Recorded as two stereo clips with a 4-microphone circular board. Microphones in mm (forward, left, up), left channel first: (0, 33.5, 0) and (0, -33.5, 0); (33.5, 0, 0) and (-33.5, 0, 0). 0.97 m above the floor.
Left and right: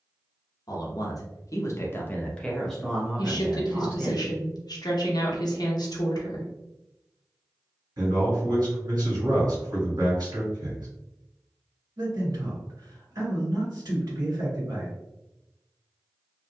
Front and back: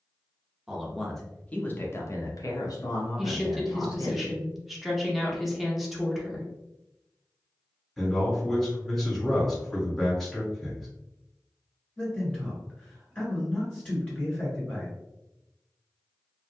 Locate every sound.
0.7 s a man speaking: 95° left, 0.9 m; by 4.2 s 20° right, 1.4 m
3.2 s a woman speaking: 90° left, 0.8 m
8.0 s a man speaking: 85° right, 1.9 m
12.0 s a man speaking: 75° right, 1.6 m